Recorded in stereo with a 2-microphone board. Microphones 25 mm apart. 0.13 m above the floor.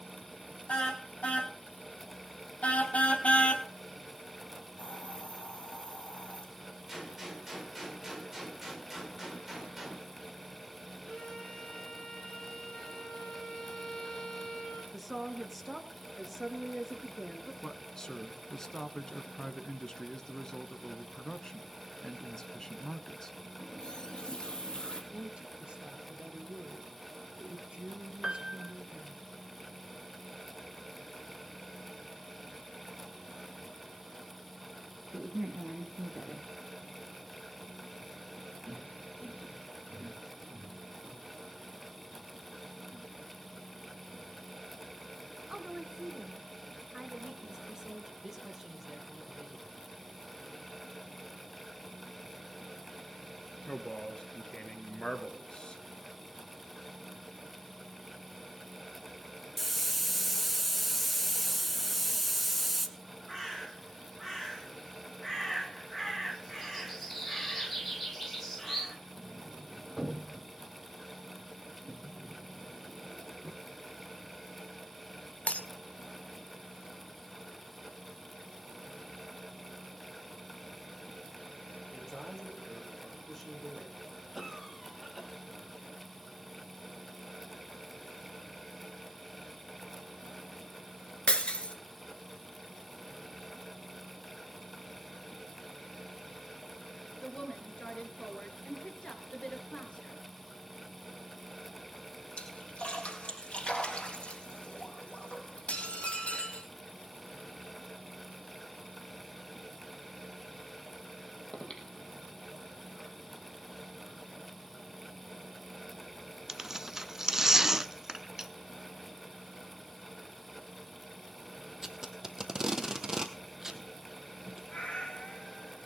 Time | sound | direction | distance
0.7 | a car horn | 75° left (ahead or behind) | 3.5 m
4.8 | a hiss | 60° left (ahead or behind) | 4.5 m
6.9 | a gunshot | 10° right (ahead or behind) | 9 m
11.0 | a violin | 40° left (ahead or behind) | 5 m
14.9 | a woman speaking | 5° left (ahead or behind) | 1.6 m
17.6 | a man speaking | 20° left (ahead or behind) | 1.1 m
23.6 | a running tap | 40° left (ahead or behind) | 3 m
25.1 | a woman speaking | 50° right (ahead or behind) | 2 m
28.2 | a piano | 25° right (ahead or behind) | 1.2 m
35.1 | a woman speaking | 5° right (ahead or behind) | 1.9 m
38.6 | footsteps | 10° right (ahead or behind) | 3 m
45.5 | a woman speaking | 20° right (ahead or behind) | 1.8 m
48.2 | a man speaking | 15° right (ahead or behind) | 3.5 m
53.7 | a man speaking | 35° left (ahead or behind) | 2 m
59.6 | a hiss | centre (ahead or behind) | 1.6 m
63.3 | a bird | centre (ahead or behind) | 9 m
69.2 | a sliding door | centre (ahead or behind) | 1.5 m
75.5 | breaking glass | 70° left (ahead or behind) | 0.9 m
81.9 | a man speaking | 5° left (ahead or behind) | 6.5 m
84.3 | a cough | 10° right (ahead or behind) | 5 m
91.3 | breaking glass | 50° left (ahead or behind) | 1.3 m
97.2 | a woman speaking | 40° left (ahead or behind) | 2 m
102.4 | a splash | 65° left (ahead or behind) | 3.5 m
105.7 | dishes clattering | 75° left (ahead or behind) | 3.5 m
111.5 | breathing | 35° left (ahead or behind) | 4.5 m
116.5 | tearing paper | 20° right (ahead or behind) | 0.7 m
121.8 | tape being pulled | 15° right (ahead or behind) | 1.4 m
124.7 | a cat meowing | 60° left (ahead or behind) | 4 m